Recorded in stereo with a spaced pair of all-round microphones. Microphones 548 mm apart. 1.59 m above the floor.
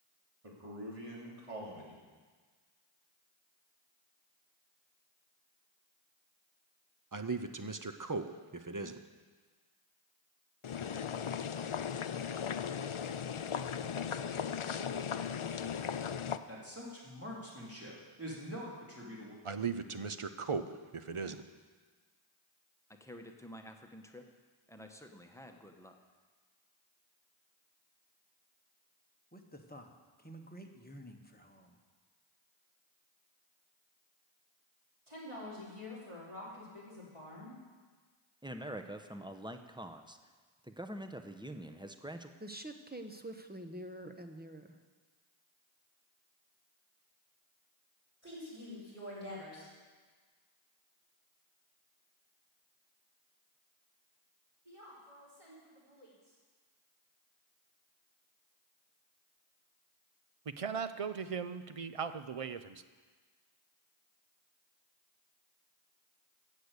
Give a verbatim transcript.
A Peruvian colony. I leave it to Mister Cope if it isn't. That such marksmanship is not attributable. I leave it to Mister Cope if it isn't. I carried it through my African trip, and I certainly had good luck. With the thought came a great yearning for home. Ten dollars a year for a rock as big as a barn? In America, from a like cause, the government of the Union has gradually... The ship came swiftly nearer and nearer. Please use your endeavors. Be off, or I'll send for the police. We cannot go to him to be out of the way of himself.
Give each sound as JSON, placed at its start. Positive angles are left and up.
{"t": 0.4, "sound": "a man speaking", "side_deg": -85, "distance_m": 3.0}
{"t": 7.1, "sound": "a man speaking", "side_deg": -35, "distance_m": 0.7}
{"t": 10.6, "sound": "boiling", "side_deg": 65, "distance_m": 0.5}
{"t": 16.5, "sound": "a man speaking", "side_deg": -25, "distance_m": 3.5}
{"t": 19.4, "sound": "a man speaking", "side_deg": -65, "distance_m": 0.7}
{"t": 22.9, "sound": "a man speaking", "side_deg": 5, "distance_m": 1.0}
{"t": 29.3, "sound": "a man speaking", "side_deg": 15, "distance_m": 1.2}
{"t": 35.1, "sound": "a woman speaking", "side_deg": -70, "distance_m": 4.5}
{"t": 38.4, "sound": "a man speaking", "side_deg": -10, "distance_m": 0.7}
{"t": 42.4, "sound": "a woman speaking", "side_deg": -15, "distance_m": 0.9}
{"t": 48.2, "sound": "a woman speaking", "side_deg": -25, "distance_m": 7.5}
{"t": 54.6, "sound": "a woman speaking", "side_deg": -85, "distance_m": 5.0}
{"t": 60.5, "sound": "a man speaking", "side_deg": -75, "distance_m": 0.7}